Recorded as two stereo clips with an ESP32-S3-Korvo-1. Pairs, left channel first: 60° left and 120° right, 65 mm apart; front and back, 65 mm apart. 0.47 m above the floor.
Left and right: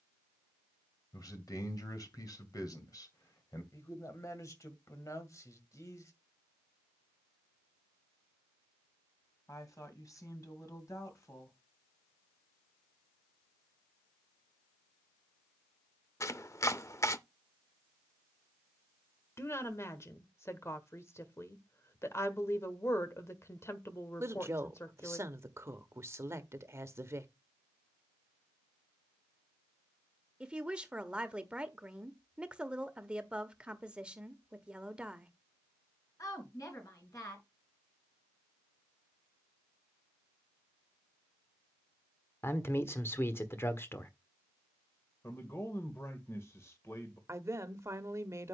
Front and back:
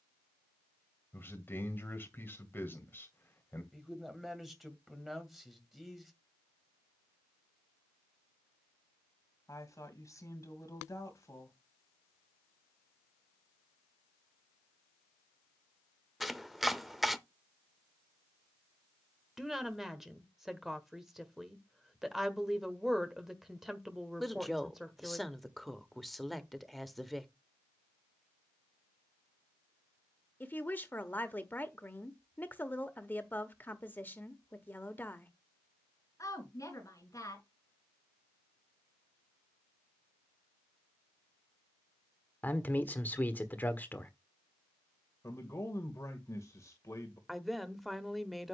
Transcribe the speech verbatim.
It was a dangerous piece of business, and he could not manage to pronounce his D's. I thought you seemed a little doubtful. Do not imagine, said Godfrey stiffly, that I believe a word of the contemptible reports in circulation. Little Joe, the son of the cook, was selected as the victim. If you wish for a lively bright green, mix a little of the above composition with yellow dye. Oh, never mind that. I'm to meet some Swedes at the drugstore. From the golden brightness displayed, I then finally made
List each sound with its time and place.
1.1 s a man speaking: 55° left, 2 m
3.7 s a man speaking: 95° left, 2 m
9.5 s a woman speaking: 30° left, 3 m
16.2 s chopping: 95° left, 0.6 m
19.4 s a woman speaking: 95° left, 1.4 m
24.2 s a woman speaking: 90° right, 1.2 m
30.4 s a woman speaking: 50° right, 1.2 m
36.2 s a woman speaking: 35° left, 5 m
42.4 s a man speaking: 45° left, 1.2 m
45.2 s a man speaking: 25° left, 1.9 m
47.3 s a woman speaking: 90° right, 1.3 m